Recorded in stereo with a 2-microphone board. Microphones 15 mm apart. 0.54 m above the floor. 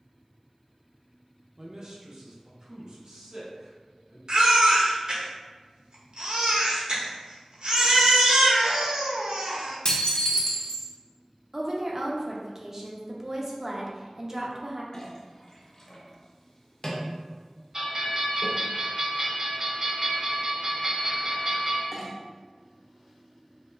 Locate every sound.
1.6 s a man speaking: 30° right (ahead or behind), 0.7 m; by 4.2 s 55° right (ahead or behind), 2.5 m
4.3 s a baby crying: 60° right (ahead or behind), 1.1 m
9.8 s dishes clattering: 55° left (ahead or behind), 0.8 m
11.5 s a woman speaking: 25° right (ahead or behind), 0.7 m
14.9 s a clink: 35° left (ahead or behind), 0.8 m
17.7 s a bell: 35° right (ahead or behind), 1.8 m
21.9 s a clink: 15° right (ahead or behind), 0.9 m